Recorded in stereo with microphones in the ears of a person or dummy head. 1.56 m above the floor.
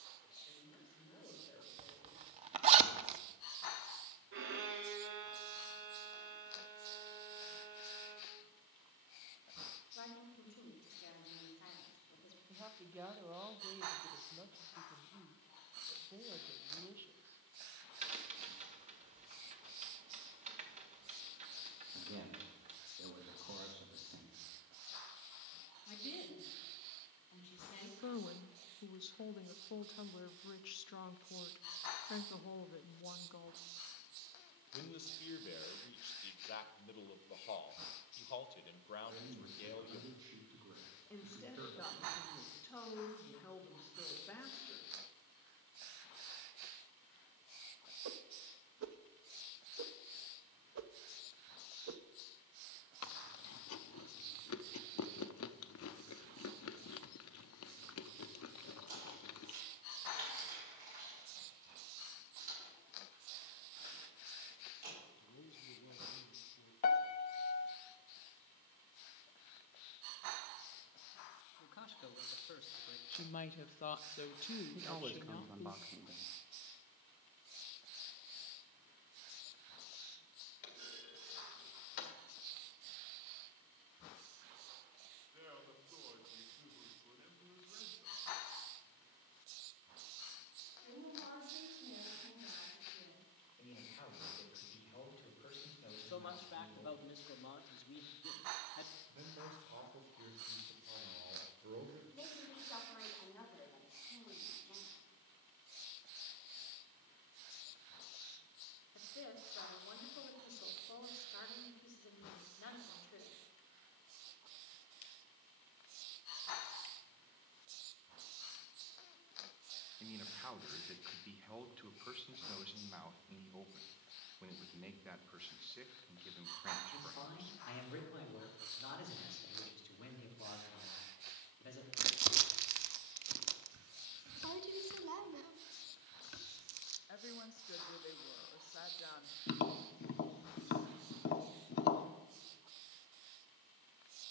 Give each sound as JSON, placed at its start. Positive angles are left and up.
{"t": 0.2, "sound": "a woman speaking", "side_deg": 20, "distance_m": 6.0}
{"t": 1.8, "sound": "a zipper", "side_deg": -35, "distance_m": 0.5}
{"t": 4.3, "sound": "a violin", "side_deg": -65, "distance_m": 1.2}
{"t": 9.9, "sound": "a woman speaking", "side_deg": 70, "distance_m": 3.0}
{"t": 12.5, "sound": "a woman speaking", "side_deg": -10, "distance_m": 0.8}
{"t": 18.0, "sound": "a crack", "side_deg": -40, "distance_m": 1.0}
{"t": 21.9, "sound": "a man speaking", "side_deg": -65, "distance_m": 1.3}
{"t": 25.9, "sound": "a woman speaking", "side_deg": 40, "distance_m": 3.0}
{"t": 28.0, "sound": "a woman speaking", "side_deg": 70, "distance_m": 0.7}
{"t": 34.7, "sound": "a man speaking", "side_deg": 50, "distance_m": 0.9}
{"t": 39.1, "sound": "a man speaking", "side_deg": -65, "distance_m": 1.7}
{"t": 41.1, "sound": "a woman speaking", "side_deg": 10, "distance_m": 2.0}
{"t": 48.0, "sound": "a whoosh", "side_deg": -75, "distance_m": 0.7}
{"t": 53.0, "sound": "chewing", "side_deg": 80, "distance_m": 0.6}
{"t": 58.9, "sound": "knocking", "side_deg": -45, "distance_m": 4.0}
{"t": 65.2, "sound": "a man speaking", "side_deg": 65, "distance_m": 1.2}
{"t": 66.8, "sound": "a piano", "side_deg": 45, "distance_m": 0.8}
{"t": 71.6, "sound": "a man speaking", "side_deg": 65, "distance_m": 0.9}
{"t": 73.1, "sound": "a woman speaking", "side_deg": 40, "distance_m": 0.6}
{"t": 74.7, "sound": "a man speaking", "side_deg": -15, "distance_m": 0.8}
{"t": 80.6, "sound": "a clunk", "side_deg": 55, "distance_m": 1.8}
{"t": 85.3, "sound": "a man speaking", "side_deg": -20, "distance_m": 2.5}
{"t": 90.8, "sound": "a woman speaking", "side_deg": -70, "distance_m": 6.0}
{"t": 93.6, "sound": "a man speaking", "side_deg": 40, "distance_m": 4.0}
{"t": 96.1, "sound": "a man speaking", "side_deg": 60, "distance_m": 1.1}
{"t": 99.1, "sound": "a man speaking", "side_deg": -70, "distance_m": 1.4}
{"t": 102.1, "sound": "a woman speaking", "side_deg": 5, "distance_m": 4.0}
{"t": 109.0, "sound": "a woman speaking", "side_deg": 75, "distance_m": 1.7}
{"t": 115.0, "sound": "a crack", "side_deg": 85, "distance_m": 1.9}
{"t": 120.0, "sound": "a man speaking", "side_deg": -10, "distance_m": 1.1}
{"t": 126.9, "sound": "a man speaking", "side_deg": 60, "distance_m": 2.5}
{"t": 131.9, "sound": "crumpling", "side_deg": -80, "distance_m": 0.7}
{"t": 137.1, "sound": "a woman speaking", "side_deg": 60, "distance_m": 0.8}
{"t": 139.5, "sound": "tapping", "side_deg": 55, "distance_m": 0.6}